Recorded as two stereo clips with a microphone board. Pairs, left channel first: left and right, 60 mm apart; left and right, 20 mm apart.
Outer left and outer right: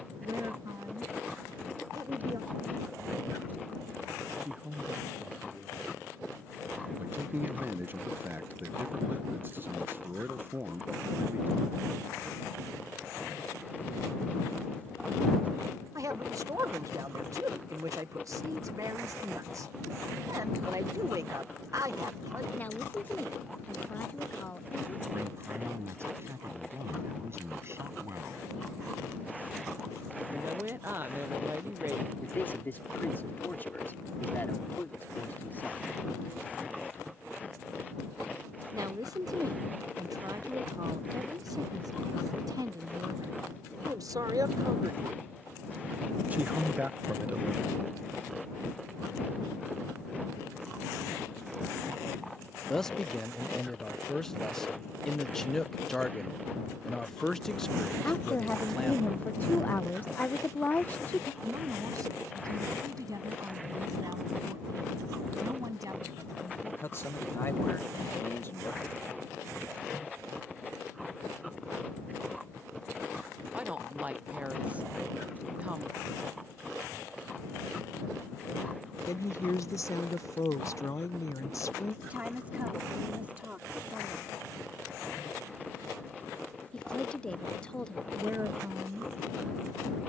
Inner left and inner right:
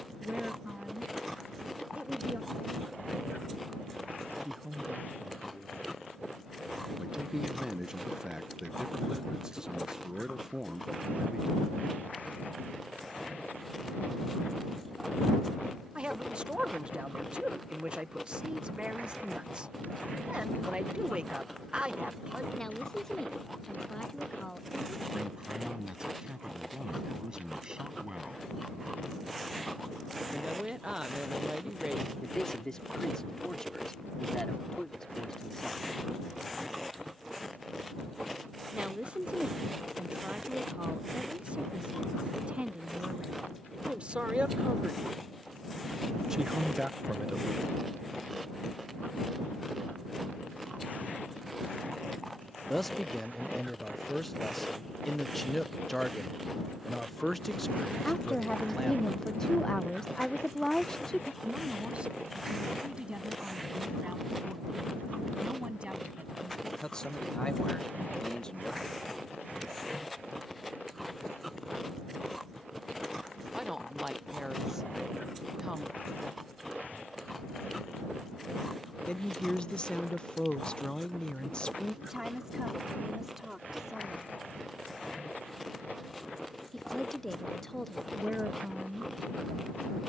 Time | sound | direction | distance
0.2 | a woman speaking | 85° right | ?
4.4 | a man speaking | 20° right (ahead or behind) | ?
7.0 | a man speaking | 35° right (ahead or behind) | ?
15.9 | a man speaking | 65° right (ahead or behind) | ?
22.6 | a woman speaking | 30° left (ahead or behind) | ?
25.1 | a man speaking | 40° right (ahead or behind) | ?
30.3 | a woman speaking | 40° right (ahead or behind) | ?
32.2 | a man speaking | 30° left (ahead or behind) | ?
38.7 | a woman speaking | 80° right | ?
43.9 | a man speaking | 85° right | ?
46.3 | a man speaking | 25° right (ahead or behind) | ?
52.7 | a man speaking | 10° left (ahead or behind) | ?
58.0 | a woman speaking | 30° left (ahead or behind) | ?
61.4 | a woman speaking | 70° right (ahead or behind) | ?
66.6 | a man speaking | 40° left (ahead or behind) | ?
73.5 | a woman speaking | 25° right (ahead or behind) | ?
79.1 | a woman speaking | 55° left (ahead or behind) | ?
82.0 | a woman speaking | 25° right (ahead or behind) | ?
86.7 | a woman speaking | 15° left (ahead or behind) | ?
88.2 | a woman speaking | 35° right (ahead or behind) | ?